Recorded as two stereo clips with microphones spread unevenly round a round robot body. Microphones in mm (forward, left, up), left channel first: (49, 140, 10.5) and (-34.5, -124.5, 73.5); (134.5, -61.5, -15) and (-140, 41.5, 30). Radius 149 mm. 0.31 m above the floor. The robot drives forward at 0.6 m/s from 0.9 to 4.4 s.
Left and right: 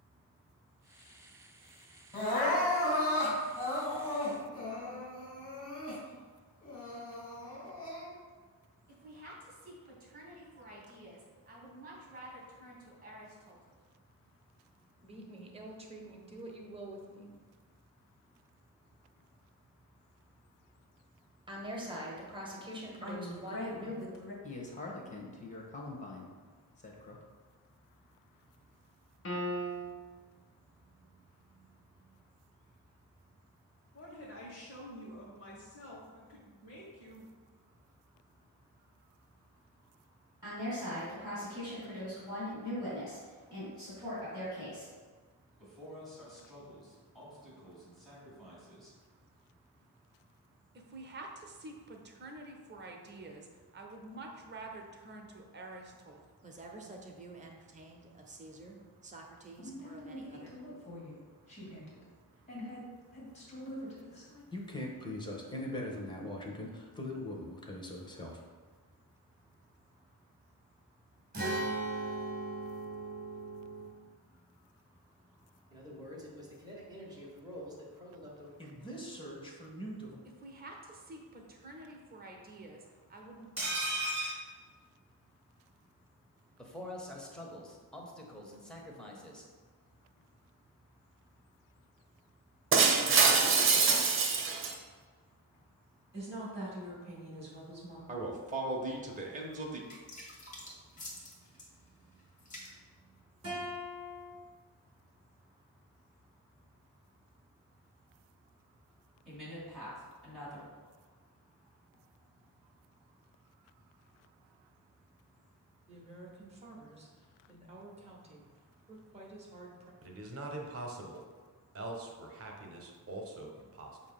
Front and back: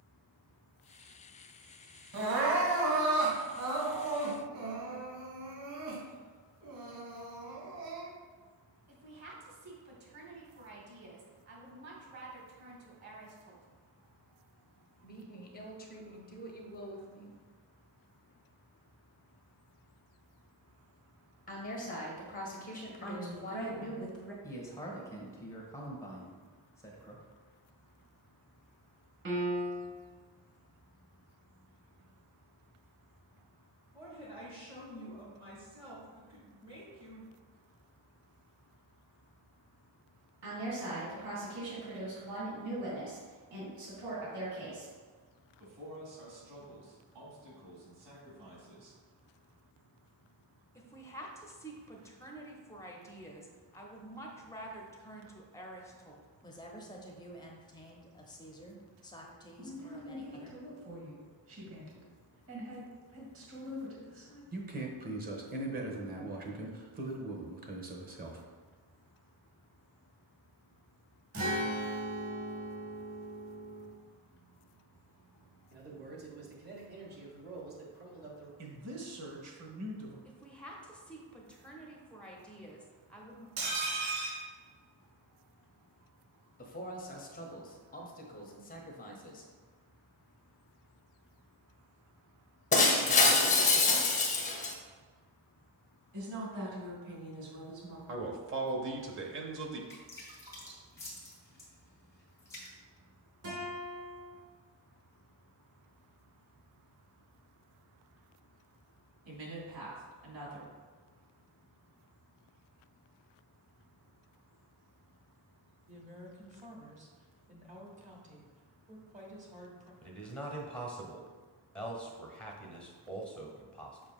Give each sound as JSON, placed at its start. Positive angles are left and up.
{"t": 2.1, "sound": "crying", "azimuth_deg": 130, "distance_m": 2.5}
{"t": 8.9, "sound": "a woman speaking", "azimuth_deg": -170, "distance_m": 2.5}
{"t": 15.0, "sound": "a woman speaking", "azimuth_deg": -35, "distance_m": 1.1}
{"t": 21.5, "sound": "a woman speaking", "azimuth_deg": -30, "distance_m": 1.7}
{"t": 23.0, "sound": "a woman speaking", "azimuth_deg": 60, "distance_m": 2.0}
{"t": 24.4, "sound": "a man speaking", "azimuth_deg": 45, "distance_m": 1.3}
{"t": 29.2, "sound": "a piano", "azimuth_deg": 110, "distance_m": 1.3}
{"t": 33.9, "sound": "a woman speaking", "azimuth_deg": 80, "distance_m": 1.6}
{"t": 40.4, "sound": "a woman speaking", "azimuth_deg": 170, "distance_m": 3.0}
{"t": 45.6, "sound": "a man speaking", "azimuth_deg": 155, "distance_m": 3.0}
{"t": 50.8, "sound": "a woman speaking", "azimuth_deg": -75, "distance_m": 0.9}
{"t": 56.4, "sound": "a woman speaking", "azimuth_deg": -50, "distance_m": 0.9}
{"t": 59.6, "sound": "a woman speaking", "azimuth_deg": 120, "distance_m": 2.0}
{"t": 64.5, "sound": "a man speaking", "azimuth_deg": 110, "distance_m": 1.1}
{"t": 71.3, "sound": "a guitar", "azimuth_deg": -165, "distance_m": 2.0}
{"t": 75.7, "sound": "a man speaking", "azimuth_deg": 165, "distance_m": 1.6}
{"t": 78.6, "sound": "a man speaking", "azimuth_deg": 130, "distance_m": 1.5}
{"t": 80.2, "sound": "a woman speaking", "azimuth_deg": -80, "distance_m": 1.0}
{"t": 83.6, "sound": "dishes clattering", "azimuth_deg": 165, "distance_m": 3.0}
{"t": 86.6, "sound": "a man speaking", "azimuth_deg": 5, "distance_m": 1.1}
{"t": 92.7, "sound": "breaking glass", "azimuth_deg": -65, "distance_m": 1.0}
{"t": 96.1, "sound": "a woman speaking", "azimuth_deg": 180, "distance_m": 3.0}
{"t": 98.1, "sound": "a man speaking", "azimuth_deg": -170, "distance_m": 1.0}
{"t": 99.9, "sound": "dripping", "azimuth_deg": 45, "distance_m": 1.8}
{"t": 103.4, "sound": "a guitar", "azimuth_deg": 180, "distance_m": 3.0}
{"t": 109.2, "sound": "a woman speaking", "azimuth_deg": 155, "distance_m": 2.5}
{"t": 115.9, "sound": "a woman speaking", "azimuth_deg": -165, "distance_m": 1.3}
{"t": 120.0, "sound": "a man speaking", "azimuth_deg": -95, "distance_m": 1.1}